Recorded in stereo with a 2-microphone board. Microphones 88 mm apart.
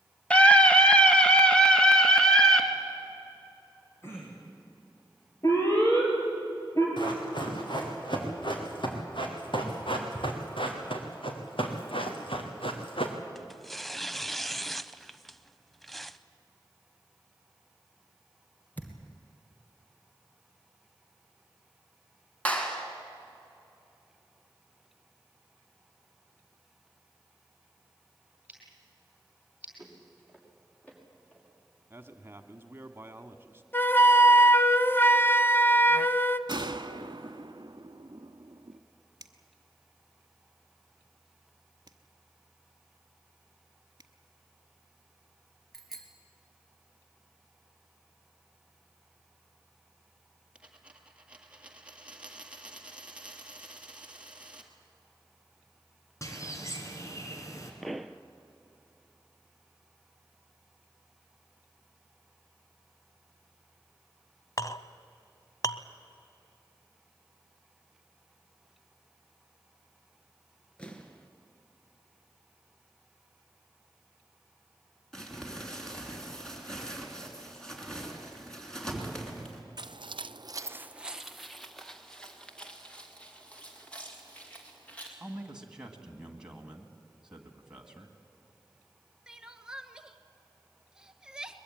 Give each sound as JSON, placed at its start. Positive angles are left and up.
{"t": 0.3, "sound": "a scream", "side_deg": 15, "distance_m": 1.4}
{"t": 4.0, "sound": "throat clearing", "side_deg": 30, "distance_m": 5.0}
{"t": 5.4, "sound": "an alarm", "side_deg": 35, "distance_m": 5.0}
{"t": 7.0, "sound": "running footsteps", "side_deg": 60, "distance_m": 5.5}
{"t": 13.3, "sound": "tearing paper", "side_deg": 0, "distance_m": 0.6}
{"t": 18.8, "sound": "a thud", "side_deg": 20, "distance_m": 1.9}
{"t": 22.4, "sound": "a clap", "side_deg": 15, "distance_m": 2.5}
{"t": 28.5, "sound": "scissors", "side_deg": -15, "distance_m": 4.5}
{"t": 29.8, "sound": "footsteps", "side_deg": 15, "distance_m": 5.5}
{"t": 31.9, "sound": "a man speaking", "side_deg": -25, "distance_m": 1.5}
{"t": 33.7, "sound": "a flute", "side_deg": 25, "distance_m": 0.6}
{"t": 36.5, "sound": "a gunshot", "side_deg": -60, "distance_m": 1.0}
{"t": 39.2, "sound": "a finger snap", "side_deg": -45, "distance_m": 1.0}
{"t": 45.7, "sound": "a bicycle bell", "side_deg": 5, "distance_m": 2.5}
{"t": 50.5, "sound": "a dropped coin", "side_deg": -15, "distance_m": 1.9}
{"t": 56.2, "sound": "a bird", "side_deg": 35, "distance_m": 3.0}
{"t": 57.8, "sound": "a pop", "side_deg": 0, "distance_m": 0.7}
{"t": 64.6, "sound": "a clink", "side_deg": 40, "distance_m": 0.7}
{"t": 70.8, "sound": "an explosion", "side_deg": 10, "distance_m": 1.6}
{"t": 75.1, "sound": "crumpling", "side_deg": 10, "distance_m": 3.0}
{"t": 79.8, "sound": "footsteps", "side_deg": -50, "distance_m": 0.8}
{"t": 85.2, "sound": "a man speaking", "side_deg": -10, "distance_m": 1.9}
{"t": 89.3, "sound": "crying", "side_deg": -10, "distance_m": 1.1}